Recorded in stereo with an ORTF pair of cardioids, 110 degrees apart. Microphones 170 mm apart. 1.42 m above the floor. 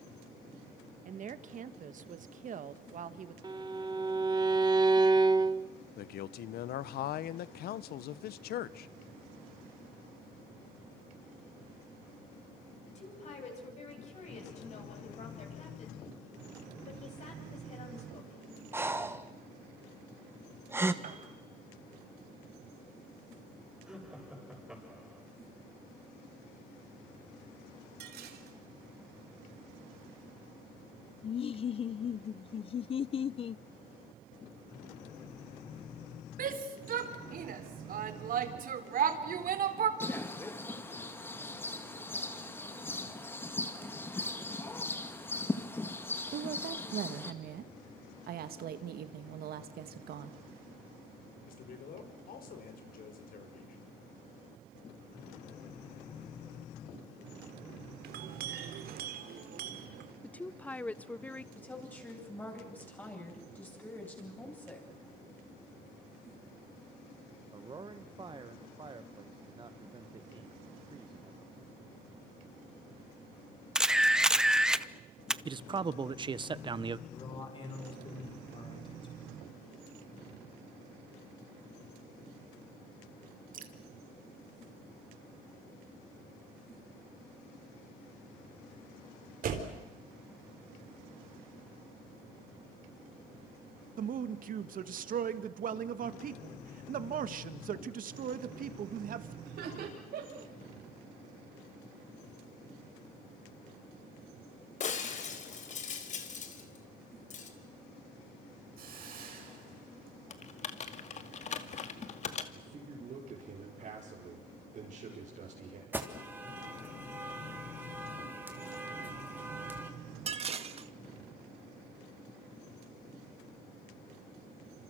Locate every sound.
1.1 s a woman speaking: 50° right, 1.6 m
3.4 s a violin: 25° right, 1.1 m
6.0 s a man speaking: 65° left, 1.1 m
12.9 s a woman speaking: 40° left, 9.5 m
18.7 s breathing: 15° right, 1.6 m
21.0 s a piano: 50° right, 4.5 m
23.9 s laughter: 5° right, 8 m
28.0 s dishes clattering: 70° right, 3 m
31.2 s laughter: 35° left, 0.6 m
36.4 s a shout: 55° right, 3.5 m
40.0 s a bird: 15° left, 2 m
46.3 s a woman speaking: 65° right, 1.9 m
51.4 s a man speaking: 60° left, 5 m
58.0 s a clink: 65° right, 2.5 m
60.2 s a woman speaking: 10° left, 0.9 m
61.5 s a woman speaking: 10° left, 8.5 m
67.5 s a man speaking: 30° right, 1.5 m
73.8 s a camera shutter: 5° right, 0.9 m
75.5 s a man speaking: 30° right, 1.1 m
77.1 s a man speaking: 30° left, 5.5 m
83.5 s dripping: 50° right, 2.5 m
89.4 s a door slam: 55° right, 4 m
94.0 s a man speaking: 55° right, 1.9 m
99.5 s laughter: 70° right, 8 m
104.8 s breaking glass: 45° left, 3.5 m
108.8 s a hiss: 60° right, 8 m
110.3 s typing on a keyboard: 45° left, 2 m
112.5 s a man speaking: 50° right, 5.5 m
115.9 s an alarm: 10° right, 3 m
120.3 s dishes clattering: 40° right, 1.4 m